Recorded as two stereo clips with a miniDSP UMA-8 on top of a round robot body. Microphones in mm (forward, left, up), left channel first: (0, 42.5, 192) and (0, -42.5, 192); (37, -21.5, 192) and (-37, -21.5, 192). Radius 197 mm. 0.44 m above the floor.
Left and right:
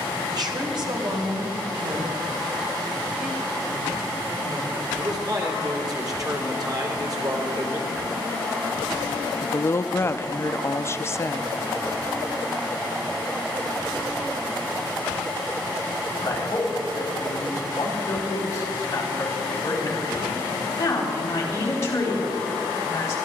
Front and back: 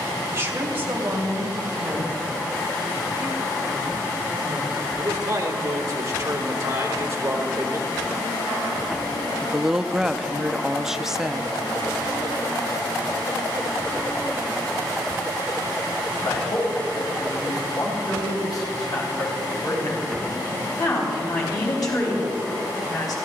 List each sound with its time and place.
0.3 s a woman speaking: 125° right, 2.5 m; by 4.8 s 95° right, 6 m
5.0 s a man speaking: 130° right, 2.5 m
9.4 s a woman speaking: 100° left, 0.8 m
16.2 s a man speaking: 35° left, 3.5 m
20.8 s a woman speaking: 35° left, 4.5 m